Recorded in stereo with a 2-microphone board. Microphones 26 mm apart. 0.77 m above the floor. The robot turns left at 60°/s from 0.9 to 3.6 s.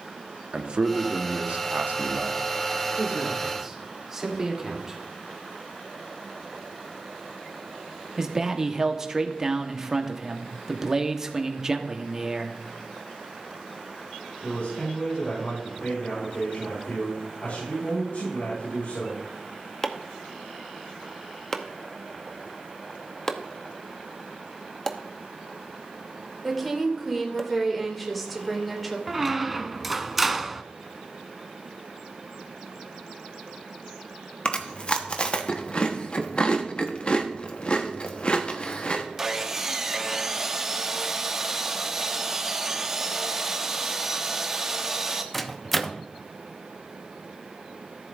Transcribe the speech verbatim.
And further than this, ask me not. Please no offense. Simply a count. His bat he held straight down in front of him, the blade swinging gently in the air. There were ten ways that I'd like to claim the obligation I feel. I should be only too glad to do so. The king and queen were very anxious to bring their children.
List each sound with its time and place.
0.5 s a man speaking: 40° right, 1.1 m; by 2.4 s 135° right, 1.1 m
3.0 s a man speaking: 50° right (ahead or behind), 2.5 m; by 5.0 s 15° right (ahead or behind), 2.5 m
8.2 s a man speaking: 15° right (ahead or behind), 1.1 m
14.4 s a man speaking: 80° left, 5.5 m
19.8 s chopping: 15° left (ahead or behind), 0.7 m
26.4 s a woman speaking: centre (ahead or behind), 2 m
29.1 s a squeak: 5° right (ahead or behind), 0.7 m
34.5 s chewing: 40° left (ahead or behind), 1.0 m
39.2 s sawing: 15° right (ahead or behind), 0.9 m
45.3 s a microwave: 10° left (ahead or behind), 0.6 m